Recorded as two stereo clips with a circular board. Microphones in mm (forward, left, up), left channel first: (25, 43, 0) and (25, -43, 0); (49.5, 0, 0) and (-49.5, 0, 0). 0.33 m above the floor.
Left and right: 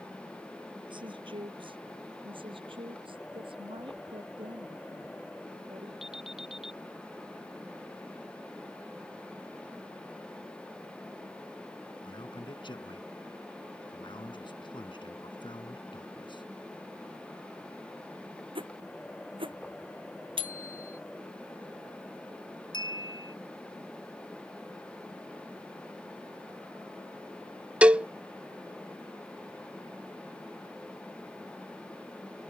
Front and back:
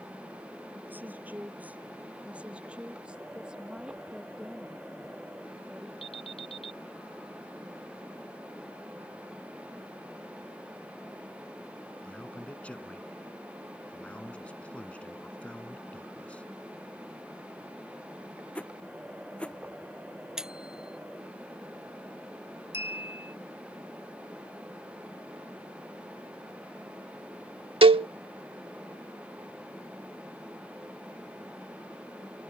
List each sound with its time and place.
0.9 s a woman speaking: 110° right; by 5.9 s 95° right
6.0 s an alarm: 5° right
12.0 s a man speaking: 75° left
18.6 s a whoosh: 80° right
20.4 s a bicycle bell: 95° right
22.7 s a clink: 115° left
27.8 s a cowbell: 165° right